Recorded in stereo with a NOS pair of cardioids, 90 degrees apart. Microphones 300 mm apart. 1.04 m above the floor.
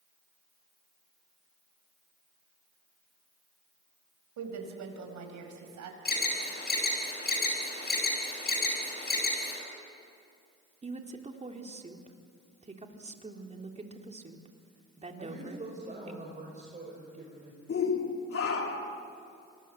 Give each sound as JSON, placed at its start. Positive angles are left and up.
{"t": 4.4, "sound": "a woman speaking", "azimuth_deg": -65, "distance_m": 5.0}
{"t": 6.0, "sound": "an alarm", "azimuth_deg": 30, "distance_m": 6.5}
{"t": 10.8, "sound": "a woman speaking", "azimuth_deg": -20, "distance_m": 3.0}
{"t": 15.2, "sound": "a woman speaking", "azimuth_deg": -25, "distance_m": 4.5}
{"t": 17.7, "sound": "a shout", "azimuth_deg": 50, "distance_m": 2.5}